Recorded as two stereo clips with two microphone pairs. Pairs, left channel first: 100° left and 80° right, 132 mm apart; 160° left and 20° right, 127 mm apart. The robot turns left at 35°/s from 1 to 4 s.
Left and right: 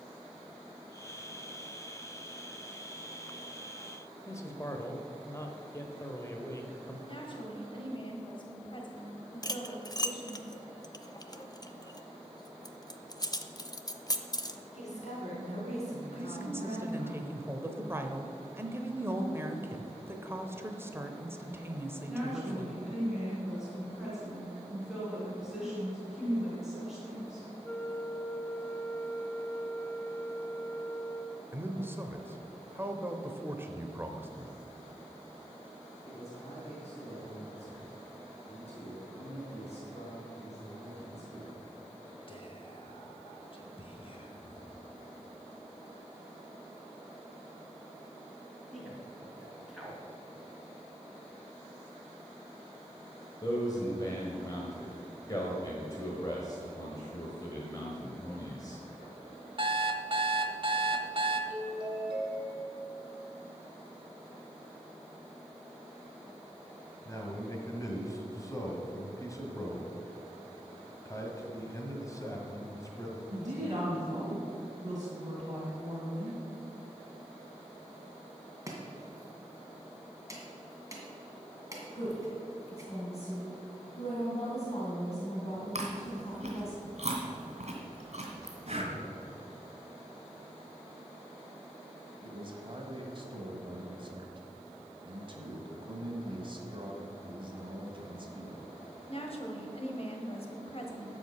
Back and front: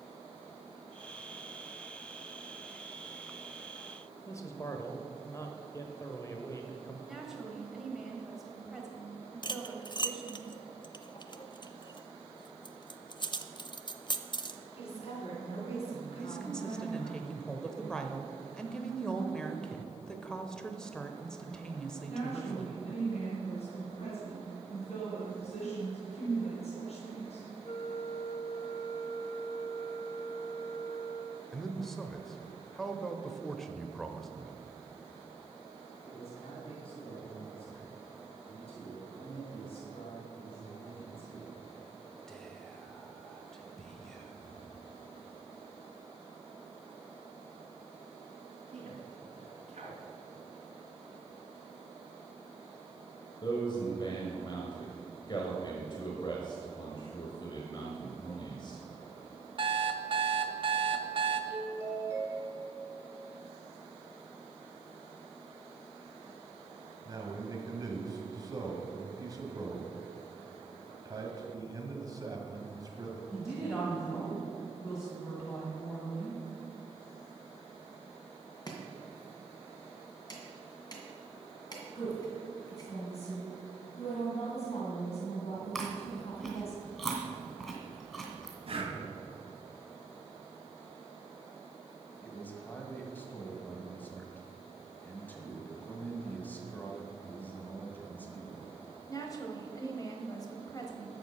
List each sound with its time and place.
4.2 s a man speaking: 135° left, 1.1 m
7.1 s a woman speaking: 70° left, 1.9 m
9.4 s cutlery clinking: 140° left, 0.6 m
14.7 s a woman speaking: 125° left, 3 m
16.2 s a woman speaking: 125° right, 0.9 m
22.1 s a woman speaking: 170° right, 3 m
27.6 s a flute: 175° left, 0.6 m
31.5 s a man speaking: 115° right, 0.9 m
36.0 s a man speaking: 135° left, 3 m
42.3 s whispering: 80° left, 1.1 m
48.7 s a man speaking: 5° left, 3.5 m
53.4 s a man speaking: 145° left, 1.4 m
59.6 s an alarm clock: 50° right, 0.7 m
61.5 s a doorbell: 75° right, 2.5 m
67.0 s a man speaking: 35° left, 1.7 m
73.3 s a woman speaking: 135° right, 2.5 m
78.7 s chopping: 145° right, 2 m
82.0 s a woman speaking: 135° left, 3.5 m
85.8 s chewing: 110° right, 2.5 m
88.7 s breathing: 50° right, 1.5 m
92.2 s a man speaking: 125° right, 1.8 m
99.1 s a woman speaking: 110° left, 1.4 m